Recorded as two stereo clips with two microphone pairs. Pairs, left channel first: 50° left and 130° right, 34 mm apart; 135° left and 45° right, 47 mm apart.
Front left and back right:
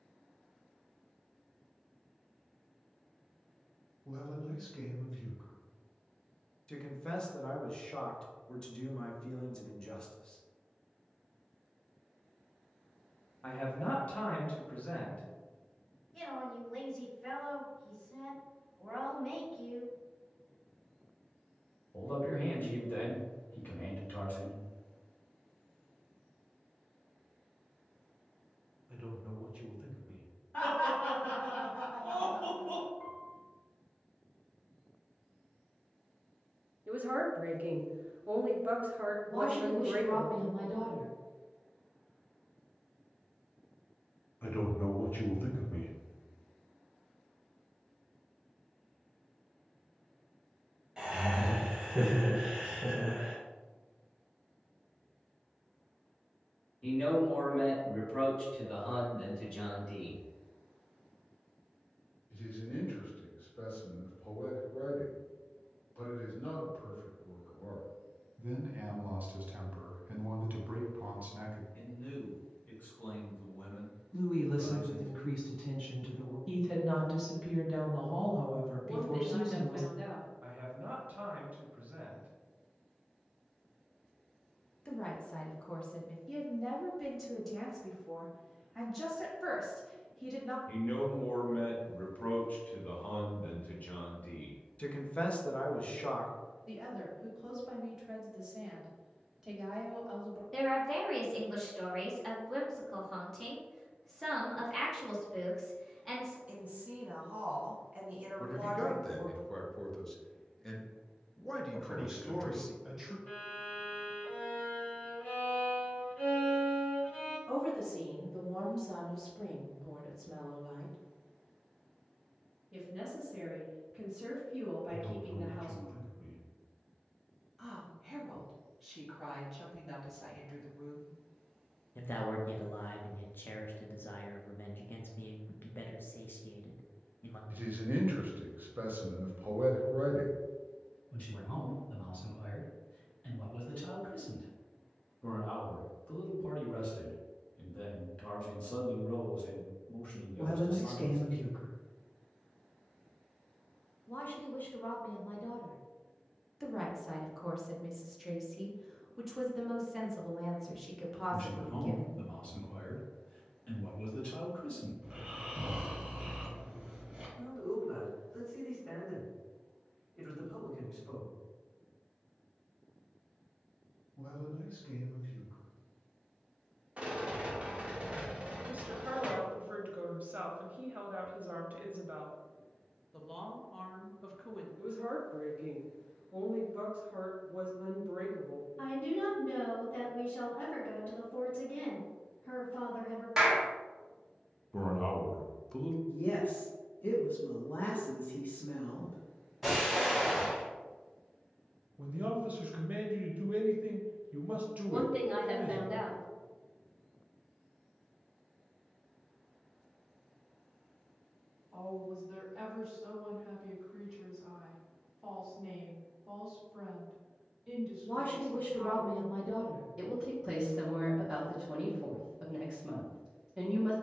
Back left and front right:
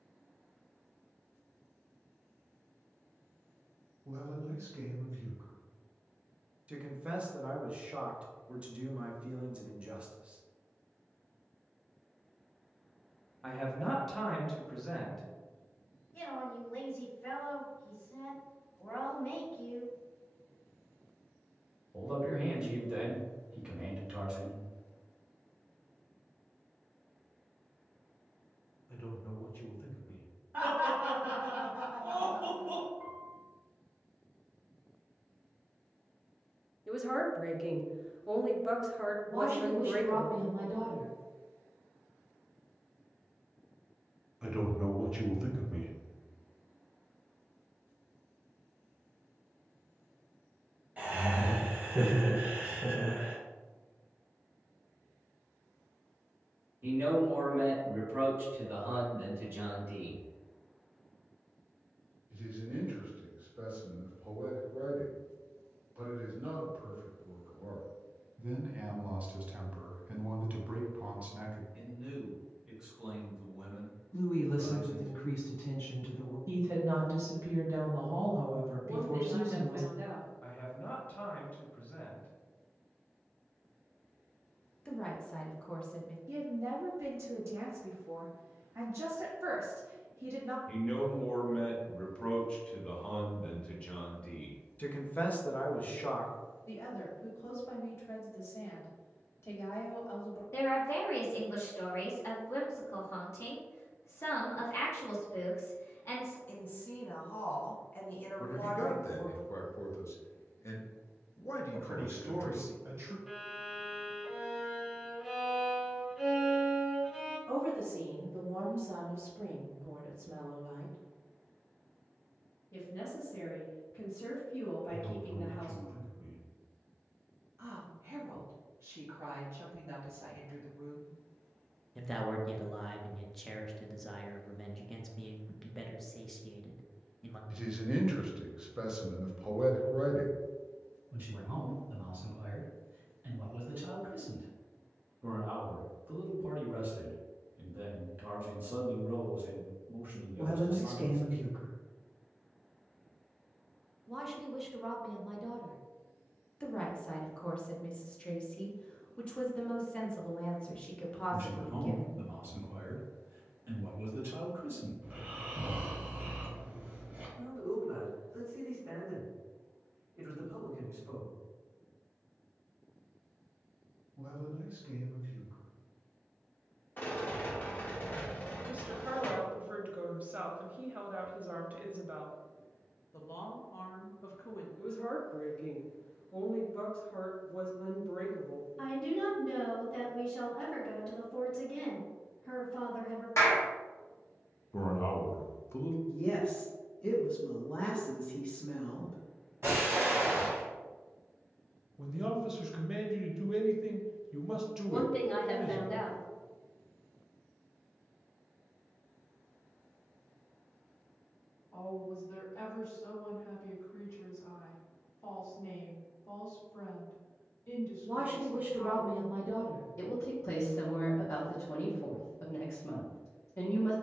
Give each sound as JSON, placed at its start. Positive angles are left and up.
{"t": 4.0, "sound": "a man speaking", "azimuth_deg": -30, "distance_m": 1.2}
{"t": 6.7, "sound": "a man speaking", "azimuth_deg": 0, "distance_m": 0.6}
{"t": 13.4, "sound": "a man speaking", "azimuth_deg": 60, "distance_m": 0.8}
{"t": 16.1, "sound": "a woman speaking", "azimuth_deg": 130, "distance_m": 1.6}
{"t": 21.9, "sound": "a man speaking", "azimuth_deg": 30, "distance_m": 1.2}
{"t": 28.9, "sound": "a man speaking", "azimuth_deg": 170, "distance_m": 0.9}
{"t": 30.5, "sound": "laughter", "azimuth_deg": 0, "distance_m": 1.7}
{"t": 33.0, "sound": "a piano", "azimuth_deg": 5, "distance_m": 1.7}
{"t": 36.9, "sound": "a woman speaking", "azimuth_deg": -125, "distance_m": 0.5}
{"t": 39.3, "sound": "a woman speaking", "azimuth_deg": -30, "distance_m": 0.8}
{"t": 44.4, "sound": "a man speaking", "azimuth_deg": 35, "distance_m": 0.8}
{"t": 51.0, "sound": "laughter", "azimuth_deg": -80, "distance_m": 0.9}
{"t": 56.8, "sound": "a man speaking", "azimuth_deg": -15, "distance_m": 1.5}
{"t": 62.3, "sound": "a man speaking", "azimuth_deg": 10, "distance_m": 1.6}
{"t": 68.4, "sound": "a man speaking", "azimuth_deg": -100, "distance_m": 0.7}
{"t": 71.7, "sound": "a man speaking", "azimuth_deg": 30, "distance_m": 1.2}
{"t": 74.1, "sound": "a woman speaking", "azimuth_deg": 145, "distance_m": 1.5}
{"t": 76.5, "sound": "a woman speaking", "azimuth_deg": -50, "distance_m": 1.3}
{"t": 78.8, "sound": "a woman speaking", "azimuth_deg": -35, "distance_m": 1.0}
{"t": 80.4, "sound": "a man speaking", "azimuth_deg": -170, "distance_m": 0.9}
{"t": 84.8, "sound": "a woman speaking", "azimuth_deg": 85, "distance_m": 0.6}
{"t": 86.3, "sound": "a woman speaking", "azimuth_deg": -40, "distance_m": 1.2}
{"t": 90.7, "sound": "a man speaking", "azimuth_deg": 75, "distance_m": 0.7}
{"t": 94.8, "sound": "a man speaking", "azimuth_deg": 95, "distance_m": 0.6}
{"t": 96.7, "sound": "a woman speaking", "azimuth_deg": 150, "distance_m": 1.1}
{"t": 100.5, "sound": "a woman speaking", "azimuth_deg": 130, "distance_m": 1.1}
{"t": 106.5, "sound": "a woman speaking", "azimuth_deg": 180, "distance_m": 1.5}
{"t": 108.4, "sound": "a man speaking", "azimuth_deg": 125, "distance_m": 0.6}
{"t": 111.7, "sound": "a man speaking", "azimuth_deg": -55, "distance_m": 1.0}
{"t": 113.3, "sound": "a violin", "azimuth_deg": 45, "distance_m": 1.1}
{"t": 117.5, "sound": "a woman speaking", "azimuth_deg": -35, "distance_m": 1.4}
{"t": 122.7, "sound": "a woman speaking", "azimuth_deg": 145, "distance_m": 0.9}
{"t": 124.9, "sound": "a man speaking", "azimuth_deg": -40, "distance_m": 1.6}
{"t": 127.6, "sound": "a woman speaking", "azimuth_deg": -40, "distance_m": 1.3}
{"t": 131.9, "sound": "a man speaking", "azimuth_deg": 55, "distance_m": 0.6}
{"t": 137.5, "sound": "a man speaking", "azimuth_deg": -115, "distance_m": 0.6}
{"t": 141.1, "sound": "a man speaking", "azimuth_deg": 5, "distance_m": 1.8}
{"t": 145.2, "sound": "a man speaking", "azimuth_deg": 0, "distance_m": 0.8}
{"t": 150.4, "sound": "a man speaking", "azimuth_deg": 5, "distance_m": 1.1}
{"t": 154.1, "sound": "a woman speaking", "azimuth_deg": 45, "distance_m": 0.6}
{"t": 156.6, "sound": "a woman speaking", "azimuth_deg": 145, "distance_m": 0.6}
{"t": 161.3, "sound": "a man speaking", "azimuth_deg": -10, "distance_m": 1.3}
{"t": 165.0, "sound": "snoring", "azimuth_deg": -80, "distance_m": 1.1}
{"t": 167.4, "sound": "a man speaking", "azimuth_deg": -35, "distance_m": 1.5}
{"t": 174.2, "sound": "a man speaking", "azimuth_deg": 15, "distance_m": 1.5}
{"t": 177.0, "sound": "a rattle", "azimuth_deg": 175, "distance_m": 0.7}
{"t": 178.7, "sound": "a woman speaking", "azimuth_deg": -95, "distance_m": 0.6}
{"t": 183.1, "sound": "a woman speaking", "azimuth_deg": 125, "distance_m": 0.6}
{"t": 184.8, "sound": "a woman speaking", "azimuth_deg": -175, "distance_m": 0.8}
{"t": 188.8, "sound": "a woman speaking", "azimuth_deg": 65, "distance_m": 0.8}
{"t": 193.4, "sound": "a clap", "azimuth_deg": 150, "distance_m": 1.0}
{"t": 194.7, "sound": "a man speaking", "azimuth_deg": 120, "distance_m": 0.6}
{"t": 196.1, "sound": "a woman speaking", "azimuth_deg": 75, "distance_m": 0.6}
{"t": 199.6, "sound": "an explosion", "azimuth_deg": -40, "distance_m": 1.6}
{"t": 202.0, "sound": "a man speaking", "azimuth_deg": -120, "distance_m": 0.7}
{"t": 204.9, "sound": "a woman speaking", "azimuth_deg": -170, "distance_m": 0.7}
{"t": 211.7, "sound": "a woman speaking", "azimuth_deg": 140, "distance_m": 1.3}
{"t": 218.1, "sound": "a woman speaking", "azimuth_deg": 15, "distance_m": 0.7}
{"t": 220.0, "sound": "a woman speaking", "azimuth_deg": 155, "distance_m": 0.7}